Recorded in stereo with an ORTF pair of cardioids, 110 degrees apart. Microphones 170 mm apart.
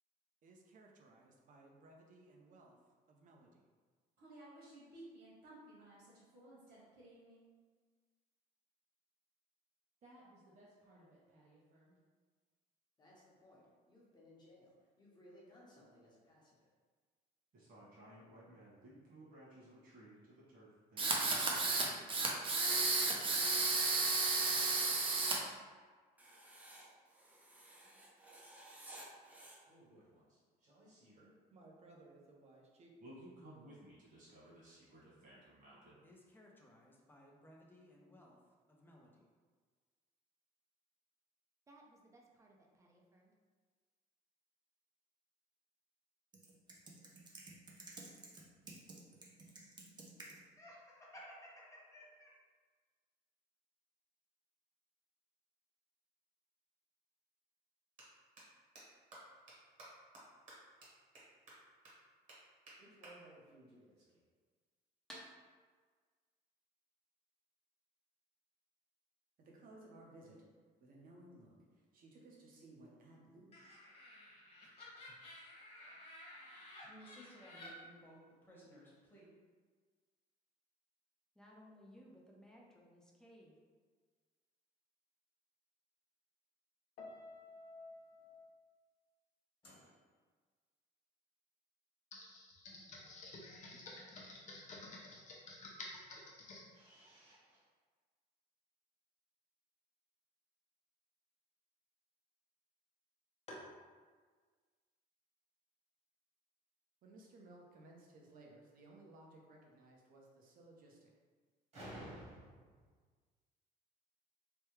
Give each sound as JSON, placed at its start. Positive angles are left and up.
{"t": 0.4, "sound": "a man speaking", "azimuth_deg": -50, "distance_m": 0.6}
{"t": 4.2, "sound": "a woman speaking", "azimuth_deg": -65, "distance_m": 1.7}
{"t": 10.0, "sound": "a woman speaking", "azimuth_deg": -45, "distance_m": 0.6}
{"t": 13.0, "sound": "a man speaking", "azimuth_deg": 25, "distance_m": 1.0}
{"t": 17.5, "sound": "a man speaking", "azimuth_deg": -55, "distance_m": 1.6}
{"t": 21.0, "sound": "a drill", "azimuth_deg": -30, "distance_m": 0.6}
{"t": 26.2, "sound": "writing", "azimuth_deg": -10, "distance_m": 0.6}
{"t": 29.7, "sound": "a man speaking", "azimuth_deg": -65, "distance_m": 1.5}
{"t": 31.5, "sound": "a woman speaking", "azimuth_deg": -40, "distance_m": 0.7}
{"t": 33.0, "sound": "a man speaking", "azimuth_deg": -55, "distance_m": 1.6}
{"t": 36.0, "sound": "a man speaking", "azimuth_deg": 10, "distance_m": 0.6}
{"t": 41.7, "sound": "a woman speaking", "azimuth_deg": -15, "distance_m": 0.5}
{"t": 46.3, "sound": "typing on a keyboard", "azimuth_deg": -25, "distance_m": 0.6}
{"t": 50.6, "sound": "laughter", "azimuth_deg": 15, "distance_m": 0.6}
{"t": 58.0, "sound": "a clap", "azimuth_deg": -50, "distance_m": 1.3}
{"t": 62.8, "sound": "a man speaking", "azimuth_deg": -70, "distance_m": 1.7}
{"t": 65.1, "sound": "a snare drum", "azimuth_deg": 0, "distance_m": 0.7}
{"t": 69.4, "sound": "a woman speaking", "azimuth_deg": -55, "distance_m": 0.9}
{"t": 73.5, "sound": "laughter", "azimuth_deg": 35, "distance_m": 1.4}
{"t": 76.8, "sound": "a woman speaking", "azimuth_deg": 10, "distance_m": 1.1}
{"t": 81.3, "sound": "a woman speaking", "azimuth_deg": 5, "distance_m": 0.6}
{"t": 87.0, "sound": "a piano", "azimuth_deg": 60, "distance_m": 0.6}
{"t": 89.6, "sound": "a microwave", "azimuth_deg": 30, "distance_m": 1.3}
{"t": 92.1, "sound": "typing on a keyboard", "azimuth_deg": 45, "distance_m": 0.7}
{"t": 96.7, "sound": "a camera shutter", "azimuth_deg": -50, "distance_m": 1.4}
{"t": 103.5, "sound": "tapping", "azimuth_deg": 40, "distance_m": 0.7}
{"t": 107.0, "sound": "a man speaking", "azimuth_deg": -55, "distance_m": 0.7}
{"t": 111.7, "sound": "an explosion", "azimuth_deg": -45, "distance_m": 1.3}